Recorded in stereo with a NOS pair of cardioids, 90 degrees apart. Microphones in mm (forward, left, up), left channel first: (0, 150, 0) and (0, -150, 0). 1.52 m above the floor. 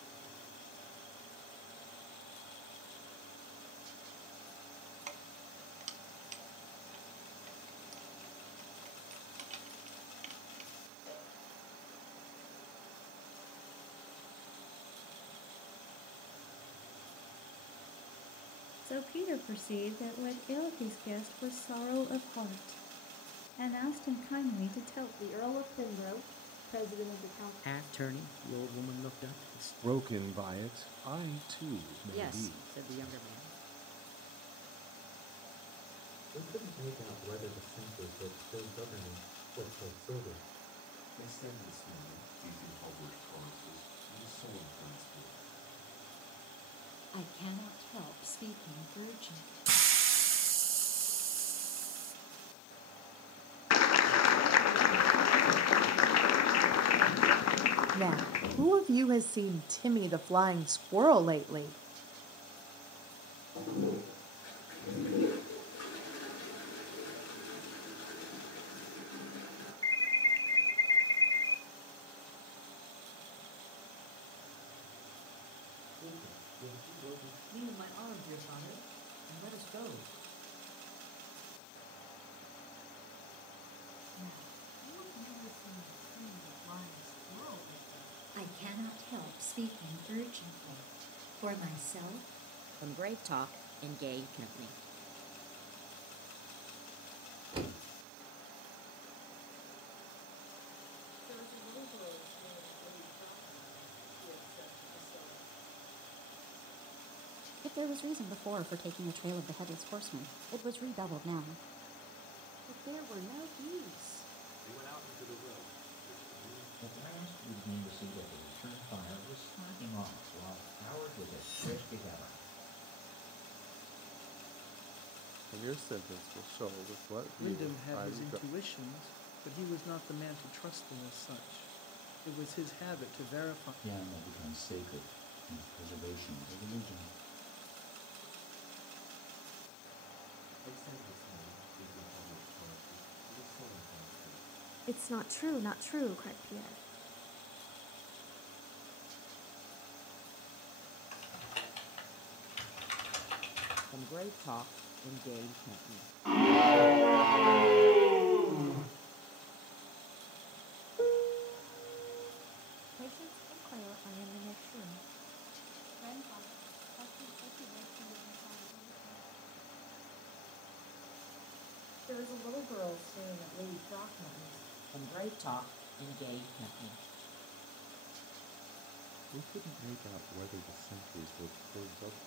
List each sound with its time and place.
5.1 s keys jangling: 25° right, 1.1 m
11.1 s a cowbell: 35° left, 4 m
18.9 s a woman speaking: 30° left, 1.2 m
25.2 s a woman speaking: 35° left, 1.0 m
27.6 s a man speaking: 45° left, 0.7 m
29.8 s a man speaking: 15° right, 0.6 m
32.1 s a man speaking: 50° right, 0.9 m
36.3 s a man speaking: 10° left, 5.5 m
41.2 s a man speaking: 65° left, 3 m
47.1 s a woman speaking: 20° left, 1.3 m
49.7 s a hiss: 45° right, 0.8 m
53.7 s a clap: 60° left, 0.8 m
57.9 s a woman speaking: 15° right, 0.8 m
63.5 s a toilet flushing: 55° left, 4.5 m
69.8 s an alarm: 15° left, 0.8 m
76.0 s a man speaking: 20° right, 1.8 m
77.5 s a man speaking: 45° right, 2.5 m
84.2 s a woman speaking: 55° left, 6 m
88.3 s a woman speaking: 25° right, 2 m
92.8 s a woman speaking: 30° right, 0.7 m
97.5 s a door slam: 15° right, 3 m
101.3 s a woman speaking: 40° left, 3 m
107.6 s a woman speaking: 15° right, 0.9 m
112.7 s a woman speaking: 15° right, 1.3 m
114.6 s a man speaking: 5° left, 5 m
116.8 s a man speaking: 20° left, 2.5 m
121.4 s a thud: 55° left, 4.5 m
125.5 s a man speaking: 15° right, 0.5 m
127.4 s a man speaking: 60° left, 0.7 m
133.8 s a man speaking: 15° left, 2.5 m
140.6 s a man speaking: 40° left, 3.5 m
144.9 s a woman speaking: 10° left, 0.9 m
151.1 s typing on a keyboard: 25° left, 2.5 m
153.9 s a woman speaking: 10° left, 0.6 m
156.2 s a scream: straight ahead, 3.5 m
161.0 s a piano: 10° left, 5.5 m
163.0 s a woman speaking: 5° right, 1.2 m
166.0 s a woman speaking: 10° left, 5 m
172.1 s a woman speaking: 15° left, 3 m
174.9 s a woman speaking: 15° left, 2.5 m
179.3 s a man speaking: 30° right, 0.8 m